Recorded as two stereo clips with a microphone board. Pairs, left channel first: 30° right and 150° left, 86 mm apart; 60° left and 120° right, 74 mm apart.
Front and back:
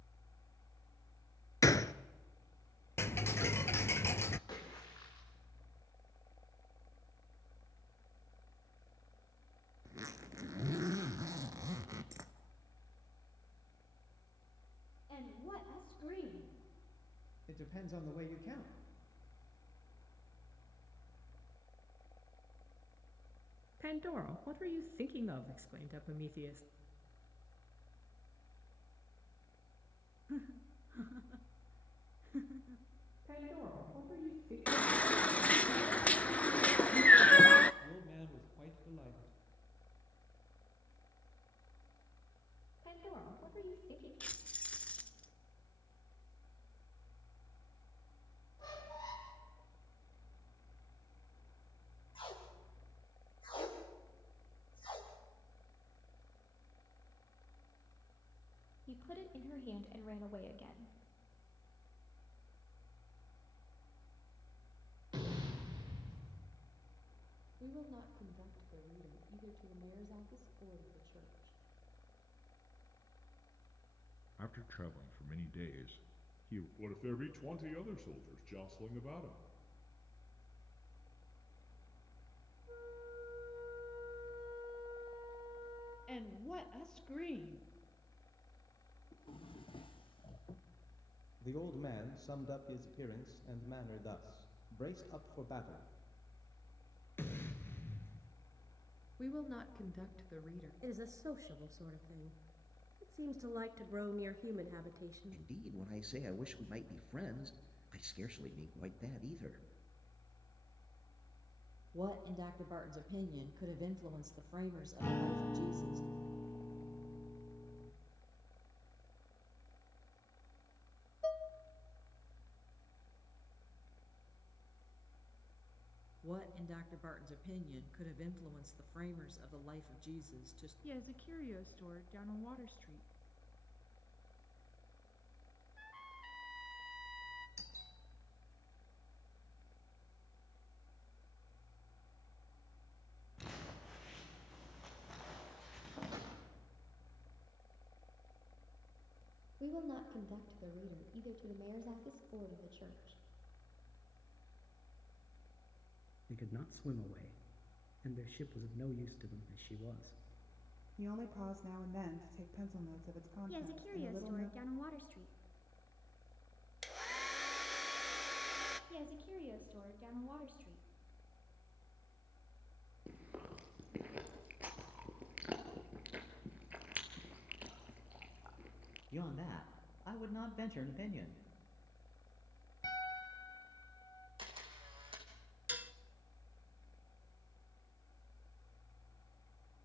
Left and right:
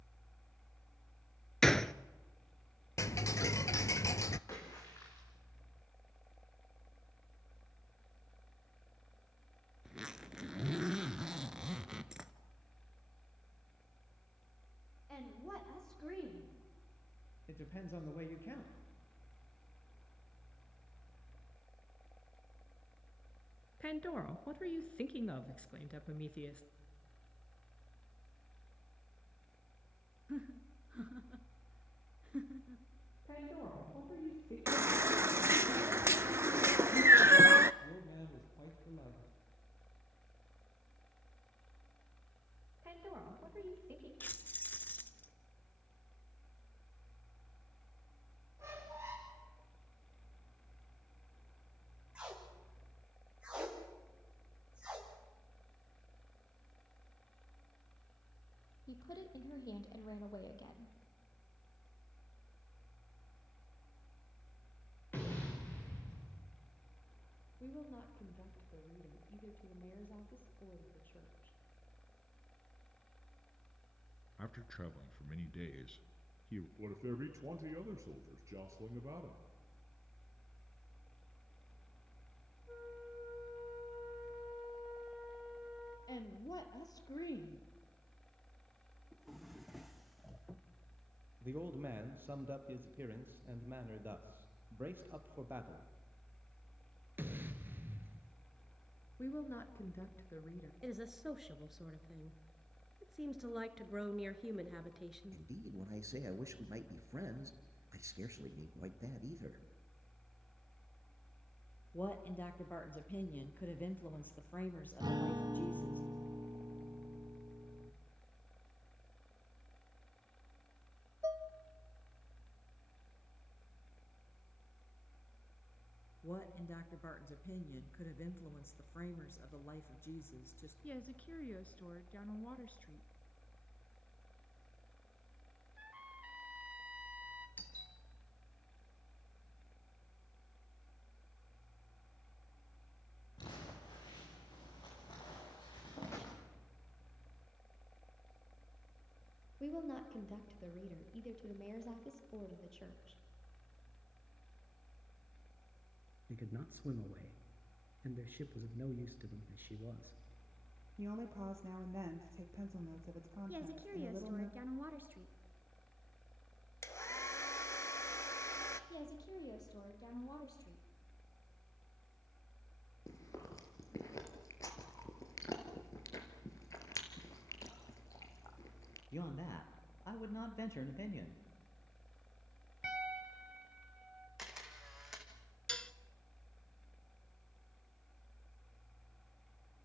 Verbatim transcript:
And what a scream! It depends on the way you count. Pandora, what are you thinking of? Exclaimed Epimetheus. Pandora, what are you thinking of? The old man was quite delighted. Pandora, what are you thinking? He put it in her hand and ran away again. We will not conduct the reading either to the mayor's office or to the church. After traveling for many days, he... What if there be twenty other soldiers jostling about him? And what a scream! The old man summed up his appearance and manner thus, braced up for battle. We will not conduct the reader. It is a sociable sort of thing. It seems to like to grow near human habitation. Indeed, when I say I wish we might be friends, I scarcely mean quite that either. What, in Doctor Barton's opinion, could have influenced the framers of the life of Jesus? What, in Doctor Barton's opinion, could have influenced the framers of the life of Jesus to... He has a curio store down on Water Street. We will not conduct the reader either to the mayor's office or to the church. They could not swim away, and their ship was of no use to them as she was. He only paused now and then to take pencil notes of its contents. He has a curio store down on Water Street. He has a curio store down on Water Street. Beyond that, I would not venture an opinion.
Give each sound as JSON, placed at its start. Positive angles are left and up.
{"t": 1.6, "sound": "a gunshot", "azimuth_deg": -20, "distance_m": 0.6}
{"t": 3.0, "sound": "ticking", "azimuth_deg": 25, "distance_m": 0.5}
{"t": 4.5, "sound": "a splash", "azimuth_deg": 10, "distance_m": 7.0}
{"t": 9.8, "sound": "a zipper", "azimuth_deg": 165, "distance_m": 1.0}
{"t": 15.1, "sound": "a woman speaking", "azimuth_deg": -25, "distance_m": 6.5}
{"t": 17.5, "sound": "a woman speaking", "azimuth_deg": 10, "distance_m": 2.5}
{"t": 23.8, "sound": "a woman speaking", "azimuth_deg": 120, "distance_m": 1.4}
{"t": 30.3, "sound": "laughter", "azimuth_deg": -175, "distance_m": 1.2}
{"t": 33.2, "sound": "a woman speaking", "azimuth_deg": 95, "distance_m": 8.0}
{"t": 34.7, "sound": "a baby crying", "azimuth_deg": -95, "distance_m": 0.6}
{"t": 37.8, "sound": "a man speaking", "azimuth_deg": 60, "distance_m": 3.0}
{"t": 42.8, "sound": "a woman speaking", "azimuth_deg": -60, "distance_m": 8.5}
{"t": 44.2, "sound": "keys jangling", "azimuth_deg": 30, "distance_m": 0.8}
{"t": 48.6, "sound": "a squeak", "azimuth_deg": -65, "distance_m": 8.0}
{"t": 52.1, "sound": "tape being pulled", "azimuth_deg": -45, "distance_m": 5.5}
{"t": 58.9, "sound": "a woman speaking", "azimuth_deg": 35, "distance_m": 3.0}
{"t": 65.1, "sound": "an explosion", "azimuth_deg": 120, "distance_m": 9.0}
{"t": 67.6, "sound": "a woman speaking", "azimuth_deg": 120, "distance_m": 3.5}
{"t": 74.4, "sound": "a man speaking", "azimuth_deg": -15, "distance_m": 1.2}
{"t": 76.8, "sound": "a man speaking", "azimuth_deg": -110, "distance_m": 2.0}
{"t": 82.7, "sound": "a flute", "azimuth_deg": 150, "distance_m": 4.5}
{"t": 86.1, "sound": "a woman speaking", "azimuth_deg": 50, "distance_m": 2.5}
{"t": 89.1, "sound": "a drawer", "azimuth_deg": -30, "distance_m": 1.6}
{"t": 91.4, "sound": "a man speaking", "azimuth_deg": -65, "distance_m": 2.5}
{"t": 97.2, "sound": "an explosion", "azimuth_deg": -75, "distance_m": 1.7}
{"t": 99.2, "sound": "a woman speaking", "azimuth_deg": 50, "distance_m": 1.9}
{"t": 100.8, "sound": "a woman speaking", "azimuth_deg": 155, "distance_m": 1.8}
{"t": 105.3, "sound": "a man speaking", "azimuth_deg": -135, "distance_m": 2.0}
{"t": 111.9, "sound": "a woman speaking", "azimuth_deg": 120, "distance_m": 2.5}
{"t": 115.0, "sound": "a guitar", "azimuth_deg": -95, "distance_m": 2.0}
{"t": 121.2, "sound": "dishes clattering", "azimuth_deg": -105, "distance_m": 1.2}
{"t": 126.2, "sound": "a woman speaking", "azimuth_deg": 75, "distance_m": 1.7}
{"t": 130.8, "sound": "a woman speaking", "azimuth_deg": 15, "distance_m": 1.1}
{"t": 135.8, "sound": "a trumpet", "azimuth_deg": -135, "distance_m": 1.7}
{"t": 137.6, "sound": "a doorbell", "azimuth_deg": 115, "distance_m": 2.0}
{"t": 143.4, "sound": "crumpling", "azimuth_deg": 60, "distance_m": 7.0}
{"t": 146.1, "sound": "a gunshot", "azimuth_deg": 110, "distance_m": 6.0}
{"t": 149.6, "sound": "a woman speaking", "azimuth_deg": 145, "distance_m": 3.0}
{"t": 156.3, "sound": "a man speaking", "azimuth_deg": -80, "distance_m": 1.8}
{"t": 161.0, "sound": "a woman speaking", "azimuth_deg": -165, "distance_m": 2.0}
{"t": 163.5, "sound": "a woman speaking", "azimuth_deg": -80, "distance_m": 1.8}
{"t": 166.8, "sound": "a hair dryer", "azimuth_deg": 60, "distance_m": 1.1}
{"t": 168.9, "sound": "a woman speaking", "azimuth_deg": 80, "distance_m": 3.5}
{"t": 173.1, "sound": "chewing", "azimuth_deg": 85, "distance_m": 2.5}
{"t": 179.1, "sound": "a man speaking", "azimuth_deg": 20, "distance_m": 2.5}
{"t": 182.8, "sound": "a piano", "azimuth_deg": -45, "distance_m": 2.5}
{"t": 184.4, "sound": "a camera shutter", "azimuth_deg": 155, "distance_m": 4.0}
{"t": 185.7, "sound": "dishes clattering", "azimuth_deg": 115, "distance_m": 0.8}